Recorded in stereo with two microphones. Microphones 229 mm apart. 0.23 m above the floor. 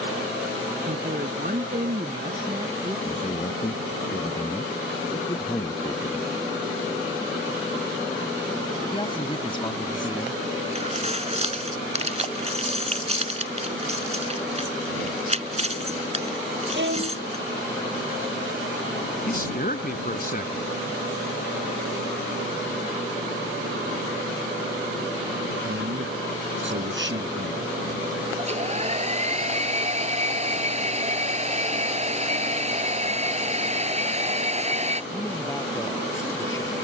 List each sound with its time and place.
0.9 s a woman speaking: 50° right (ahead or behind); by 3.0 s 25° right (ahead or behind)
3.0 s a man speaking: 25° left (ahead or behind)
8.9 s a man speaking: 20° left (ahead or behind)
10.8 s keys jangling: 30° right (ahead or behind)
16.7 s a violin: 55° right (ahead or behind)
19.3 s a man speaking: 40° left (ahead or behind)
25.6 s a man speaking: 55° right (ahead or behind)
28.4 s a hair dryer: 30° right (ahead or behind)
35.1 s a man speaking: 10° left (ahead or behind)